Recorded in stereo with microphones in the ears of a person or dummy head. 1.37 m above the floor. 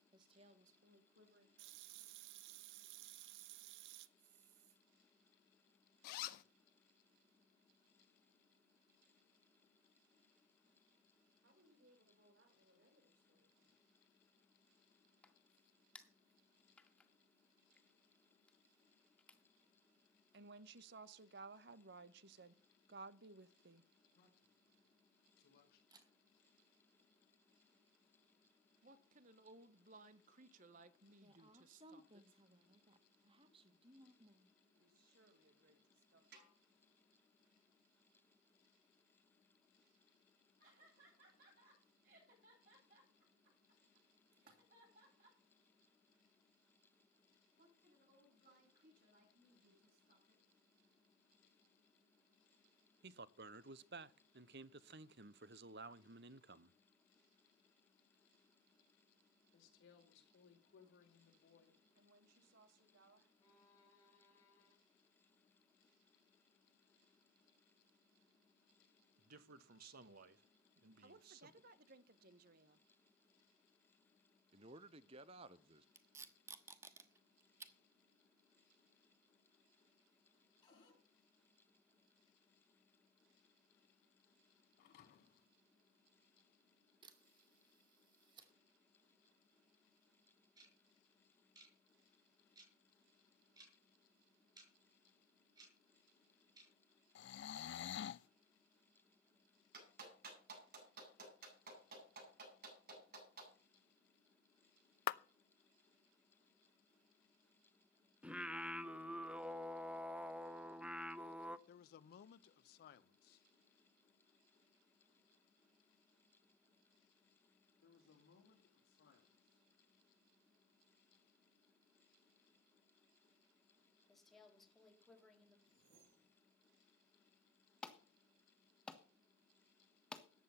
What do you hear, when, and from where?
0.1 s a woman speaking: 20° right (ahead or behind), 1.3 m; by 1.5 s 65° right (ahead or behind), 2.5 m
1.6 s a running tap: 70° right (ahead or behind), 0.9 m
4.2 s a hiss: 60° right (ahead or behind), 5 m
6.0 s a zipper: 55° left (ahead or behind), 1.0 m
11.4 s a woman speaking: 65° right (ahead or behind), 5 m
15.2 s a crack: 5° left (ahead or behind), 1.8 m
20.3 s a woman speaking: 70° right (ahead or behind), 1.0 m
24.1 s a man speaking: 70° left (ahead or behind), 5.5 m
25.9 s a camera shutter: 25° right (ahead or behind), 3 m
28.8 s a woman speaking: 50° right (ahead or behind), 1.0 m
31.2 s a woman speaking: 25° right (ahead or behind), 1.7 m
34.7 s a woman speaking: 60° right (ahead or behind), 3 m
36.3 s a snare drum: 60° right (ahead or behind), 10 m
40.6 s laughter: 60° right (ahead or behind), 9.5 m
44.3 s a splash: 55° right (ahead or behind), 3 m
47.5 s a woman speaking: 60° right (ahead or behind), 9.5 m
53.0 s a man speaking: 55° right (ahead or behind), 0.6 m
59.5 s a woman speaking: 80° left, 4.5 m
62.0 s a woman speaking: 70° right (ahead or behind), 2.5 m
63.4 s a violin: 20° left (ahead or behind), 8.5 m
69.2 s a man speaking: 60° right (ahead or behind), 1.1 m
71.0 s a woman speaking: 60° right (ahead or behind), 1.2 m
74.5 s a man speaking: 35° right (ahead or behind), 0.5 m
76.0 s tape being pulled: 15° right (ahead or behind), 1.1 m
80.6 s a cupboard door: 30° left (ahead or behind), 8 m
84.8 s a thud: 60° left (ahead or behind), 2.5 m
87.0 s a camera shutter: 30° right (ahead or behind), 2.5 m
90.6 s ticking: 25° right (ahead or behind), 5 m
97.2 s snoring: 60° left (ahead or behind), 0.5 m
99.7 s a clap: 60° right (ahead or behind), 9 m
105.1 s a clap: 55° left (ahead or behind), 0.7 m
108.2 s singing: 10° right (ahead or behind), 0.6 m
111.7 s a man speaking: 65° left (ahead or behind), 1.1 m
117.8 s a man speaking: 90° left, 3 m
124.1 s a woman speaking: 5° left (ahead or behind), 3.5 m
125.7 s a whoosh: 70° right (ahead or behind), 8 m
127.8 s an alarm: 5° left (ahead or behind), 1.2 m